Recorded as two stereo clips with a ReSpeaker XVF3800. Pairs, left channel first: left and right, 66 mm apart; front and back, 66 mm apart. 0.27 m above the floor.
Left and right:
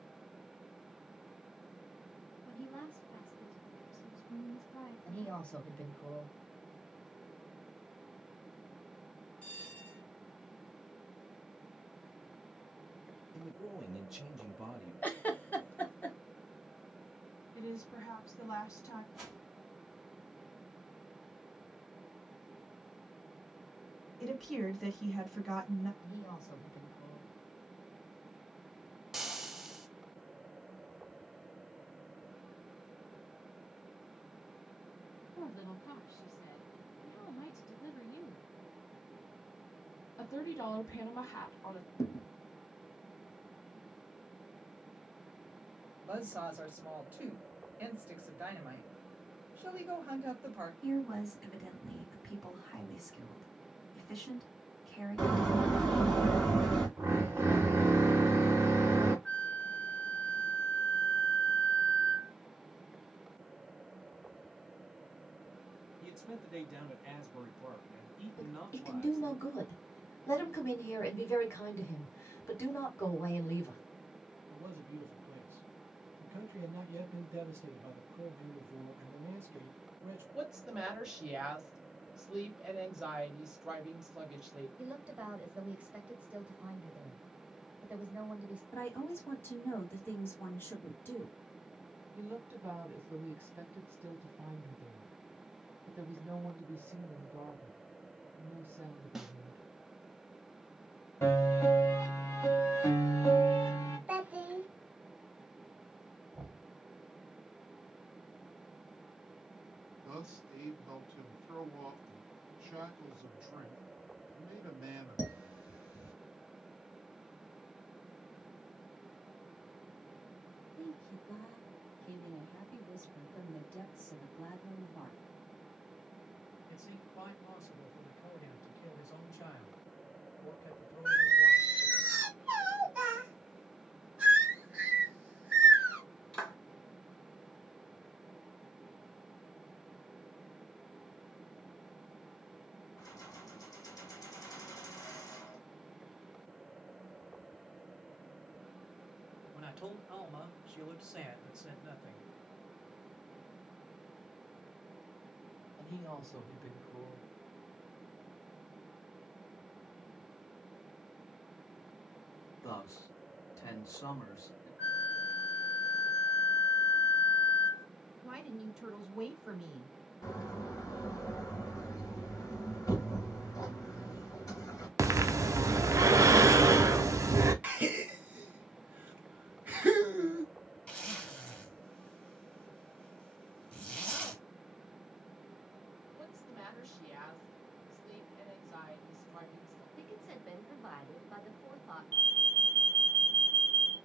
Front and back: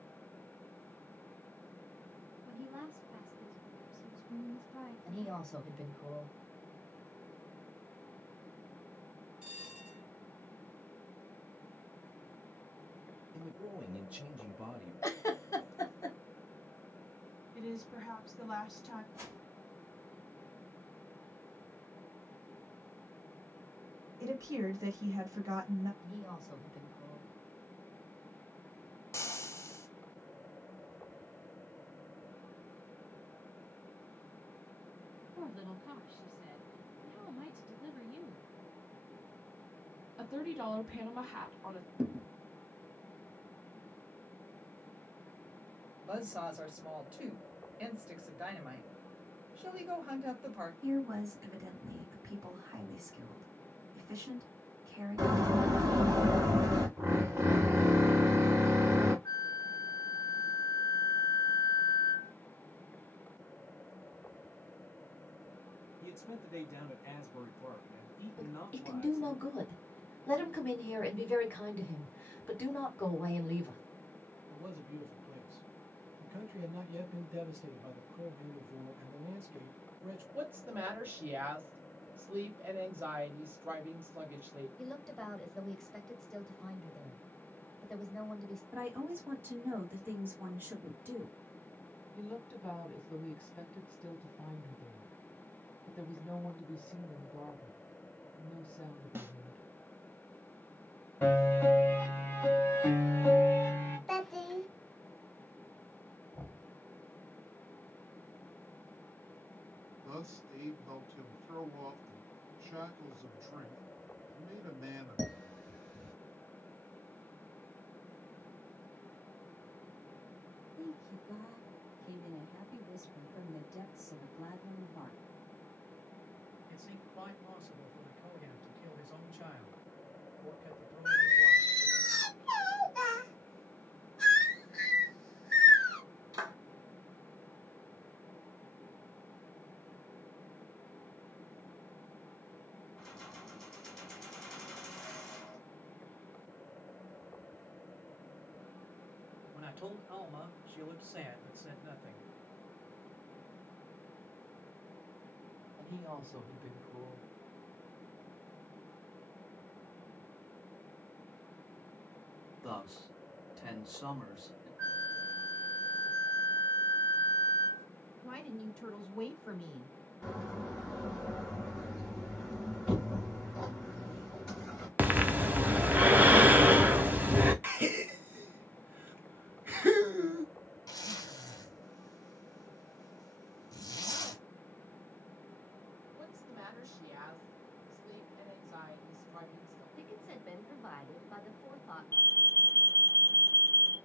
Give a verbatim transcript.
When he last passed these waters, he was bringing his bride. And he also had been cool. In the growing and changing body. It is perhaps the last time. It appeared that he had forgotten that he also had been cool. Poor little Hush, she said. How am I to deliver you? A thirty dollar Panama hat on a... Buzzsaws are small too, and sticks of dynamite. Shall we go hunt out the park? Here was evidently a people highly skilled, efficient, caring. He had spent the day down at Asbury Park and had eaten not It can do no good. Let him come in here and be very kind to him, but do not go away and leave him. It was a beautiful place. The country had not yet been devastated by the cruel hand of war, and the landscape, which... What's the matter, she asked. Sleep and anxiety striving sluggishly. He looked about as though he expected still to find her there, but there was no one to be... But I always want to know the things one shouldn't do. He looked about as though he expected still to find her there, but there was no one to be seen in the garden, and no sound to be heard. Betty. Thus Abe helped him throw off the shackles of drink and made a man of him. Thank you, God, came in a happy whisper from the depths of a glad little heart. It seemed quite possible for the Kohen to kill his own child, or cut the throat of his wife. When I told Alma, she looked sad but said nothing. And he also had been cool. Thus, ten summers. Why didn't you turtles wait for me? What's the matter, she asked. Sleep and anxiety striving... Tickets had been provided by the forethought...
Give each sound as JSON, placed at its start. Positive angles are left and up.
{"t": 2.5, "sound": "a woman speaking", "azimuth_deg": 165, "distance_m": 1.1}
{"t": 5.0, "sound": "a woman speaking", "azimuth_deg": 55, "distance_m": 0.9}
{"t": 9.4, "sound": "a bell", "azimuth_deg": 125, "distance_m": 1.6}
{"t": 13.3, "sound": "a man speaking", "azimuth_deg": -155, "distance_m": 1.0}
{"t": 15.0, "sound": "a giggle", "azimuth_deg": 25, "distance_m": 0.8}
{"t": 17.6, "sound": "a woman speaking", "azimuth_deg": 90, "distance_m": 2.5}
{"t": 19.1, "sound": "a whoosh", "azimuth_deg": -175, "distance_m": 1.9}
{"t": 24.2, "sound": "a woman speaking", "azimuth_deg": 180, "distance_m": 1.5}
{"t": 26.0, "sound": "a woman speaking", "azimuth_deg": 85, "distance_m": 2.0}
{"t": 29.1, "sound": "frying", "azimuth_deg": -10, "distance_m": 0.6}
{"t": 35.4, "sound": "a woman speaking", "azimuth_deg": 115, "distance_m": 2.0}
{"t": 40.2, "sound": "a woman speaking", "azimuth_deg": 105, "distance_m": 2.0}
{"t": 42.0, "sound": "a thud", "azimuth_deg": 110, "distance_m": 0.6}
{"t": 46.1, "sound": "a woman speaking", "azimuth_deg": -130, "distance_m": 1.5}
{"t": 50.8, "sound": "a woman speaking", "azimuth_deg": 180, "distance_m": 2.5}
{"t": 55.2, "sound": "a door slam", "azimuth_deg": 170, "distance_m": 1.8}
{"t": 57.0, "sound": "a drill", "azimuth_deg": -135, "distance_m": 1.5}
{"t": 59.2, "sound": "a flute", "azimuth_deg": 15, "distance_m": 0.5}
{"t": 66.0, "sound": "a man speaking", "azimuth_deg": 0, "distance_m": 1.4}
{"t": 68.4, "sound": "a woman speaking", "azimuth_deg": 55, "distance_m": 1.6}
{"t": 74.5, "sound": "a man speaking", "azimuth_deg": -135, "distance_m": 1.6}
{"t": 80.3, "sound": "a woman speaking", "azimuth_deg": -160, "distance_m": 1.2}
{"t": 84.8, "sound": "a woman speaking", "azimuth_deg": -70, "distance_m": 1.0}
{"t": 88.7, "sound": "a woman speaking", "azimuth_deg": 135, "distance_m": 1.7}
{"t": 92.2, "sound": "a woman speaking", "azimuth_deg": -60, "distance_m": 1.2}
{"t": 99.2, "sound": "a snare drum", "azimuth_deg": -165, "distance_m": 0.6}
{"t": 101.2, "sound": "a piano", "azimuth_deg": 55, "distance_m": 1.3}
{"t": 104.1, "sound": "a child speaking", "azimuth_deg": -75, "distance_m": 0.5}
{"t": 106.3, "sound": "knocking", "azimuth_deg": -30, "distance_m": 1.0}
{"t": 110.0, "sound": "a man speaking", "azimuth_deg": -160, "distance_m": 1.7}
{"t": 115.2, "sound": "dishes clattering", "azimuth_deg": 70, "distance_m": 1.8}
{"t": 120.8, "sound": "a woman speaking", "azimuth_deg": 30, "distance_m": 1.5}
{"t": 126.7, "sound": "a man speaking", "azimuth_deg": 65, "distance_m": 1.9}
{"t": 131.1, "sound": "singing", "azimuth_deg": -55, "distance_m": 1.4}
{"t": 136.3, "sound": "a clap", "azimuth_deg": 170, "distance_m": 1.8}
{"t": 143.0, "sound": "keys jangling", "azimuth_deg": 85, "distance_m": 1.7}
{"t": 149.5, "sound": "a man speaking", "azimuth_deg": -155, "distance_m": 1.1}
{"t": 155.8, "sound": "a woman speaking", "azimuth_deg": 170, "distance_m": 1.7}
{"t": 162.6, "sound": "a man speaking", "azimuth_deg": 100, "distance_m": 2.5}
{"t": 164.8, "sound": "a flute", "azimuth_deg": -135, "distance_m": 0.7}
{"t": 168.2, "sound": "a woman speaking", "azimuth_deg": -35, "distance_m": 0.9}
{"t": 170.2, "sound": "a door slam", "azimuth_deg": 80, "distance_m": 1.8}
{"t": 175.0, "sound": "breathing", "azimuth_deg": -115, "distance_m": 0.5}
{"t": 177.6, "sound": "a gasp", "azimuth_deg": -140, "distance_m": 0.8}
{"t": 180.9, "sound": "a zipper", "azimuth_deg": 15, "distance_m": 1.2}
{"t": 186.2, "sound": "a woman speaking", "azimuth_deg": 175, "distance_m": 2.5}
{"t": 190.0, "sound": "a woman speaking", "azimuth_deg": 5, "distance_m": 0.9}
{"t": 192.1, "sound": "an alarm", "azimuth_deg": 25, "distance_m": 0.7}